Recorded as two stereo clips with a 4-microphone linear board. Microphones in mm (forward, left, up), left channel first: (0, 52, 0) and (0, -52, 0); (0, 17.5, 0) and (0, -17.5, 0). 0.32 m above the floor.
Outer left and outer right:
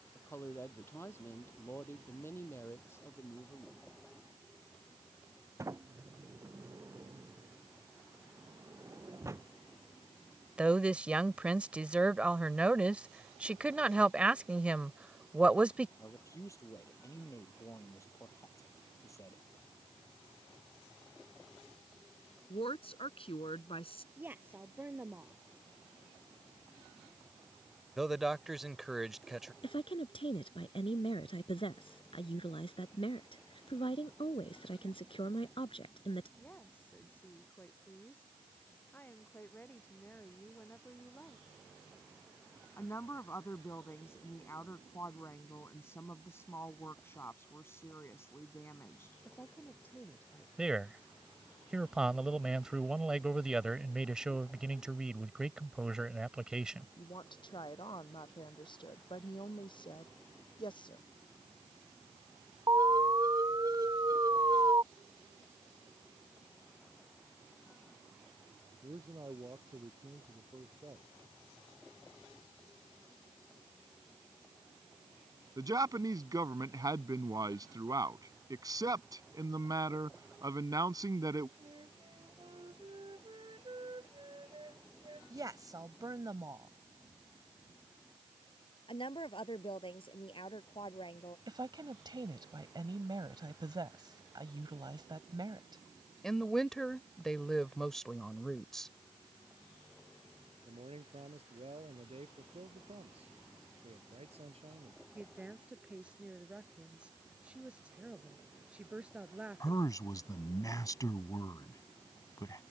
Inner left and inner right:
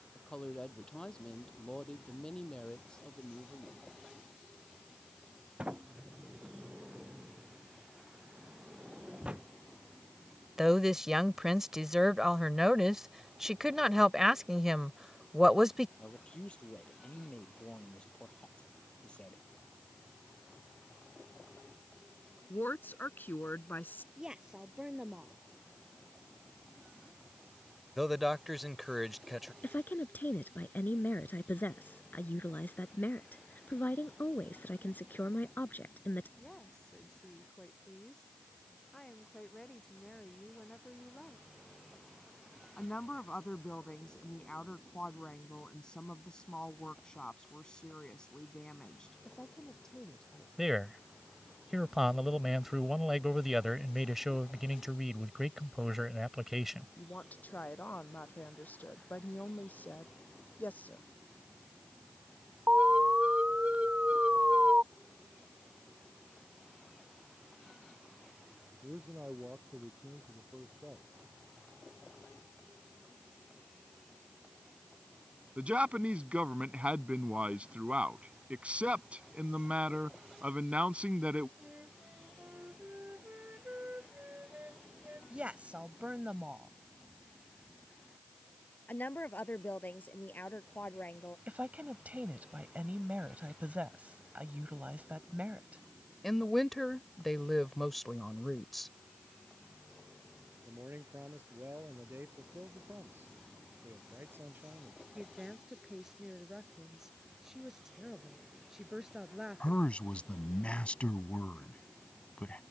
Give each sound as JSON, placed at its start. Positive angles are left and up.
{"t": 0.1, "sound": "a woman speaking", "side_deg": 25}
{"t": 5.6, "sound": "a sliding door", "side_deg": -30}
{"t": 10.6, "sound": "a woman speaking", "side_deg": -10}
{"t": 16.0, "sound": "a man speaking", "side_deg": 30}
{"t": 22.5, "sound": "a woman speaking", "side_deg": 65}
{"t": 24.2, "sound": "a woman speaking", "side_deg": -20}
{"t": 28.0, "sound": "a man speaking", "side_deg": -5}
{"t": 29.6, "sound": "a woman speaking", "side_deg": 60}
{"t": 36.4, "sound": "a woman speaking", "side_deg": 20}
{"t": 42.8, "sound": "a woman speaking", "side_deg": 25}
{"t": 49.2, "sound": "a woman speaking", "side_deg": 15}
{"t": 50.6, "sound": "a man speaking", "side_deg": -5}
{"t": 57.0, "sound": "a woman speaking", "side_deg": 50}
{"t": 62.7, "sound": "an alarm", "side_deg": -35}
{"t": 68.8, "sound": "a man speaking", "side_deg": -35}
{"t": 75.6, "sound": "a man speaking", "side_deg": -40}
{"t": 81.6, "sound": "a flute", "side_deg": -55}
{"t": 85.3, "sound": "a woman speaking", "side_deg": -40}
{"t": 88.9, "sound": "a woman speaking", "side_deg": 55}
{"t": 91.5, "sound": "a woman speaking", "side_deg": -45}
{"t": 96.2, "sound": "a woman speaking", "side_deg": 5}
{"t": 100.7, "sound": "a man speaking", "side_deg": -80}
{"t": 105.2, "sound": "a woman speaking", "side_deg": -10}
{"t": 109.6, "sound": "a man speaking", "side_deg": 35}